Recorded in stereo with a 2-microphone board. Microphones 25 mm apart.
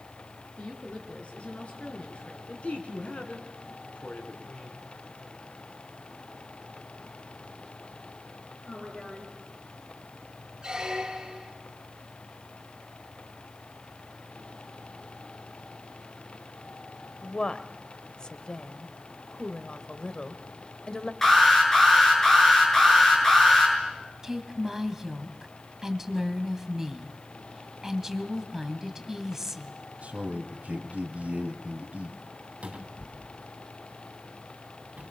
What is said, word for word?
The eucalyptus is an Australian tree. Indeed, you have it, reported the queen. Oh my god. What? said Dan, cooling off a little, and a Take my yoke and learn of me, and you will find it easy. Sorry, I can't give you anything to eat.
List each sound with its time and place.
0.6 s a woman speaking: 50° left (ahead or behind), 4.5 m
2.5 s a man speaking: 65° left (ahead or behind), 4.5 m
8.7 s a woman speaking: 40° left (ahead or behind), 7.5 m
10.6 s a squeak: 25° right (ahead or behind), 3.5 m
17.2 s a woman speaking: 35° left (ahead or behind), 1.4 m
21.2 s an alarm: 10° left (ahead or behind), 7.5 m
24.2 s a woman speaking: 20° right (ahead or behind), 2 m
30.0 s a man speaking: 65° right (ahead or behind), 2 m
32.6 s a cupboard door: 65° right (ahead or behind), 2.5 m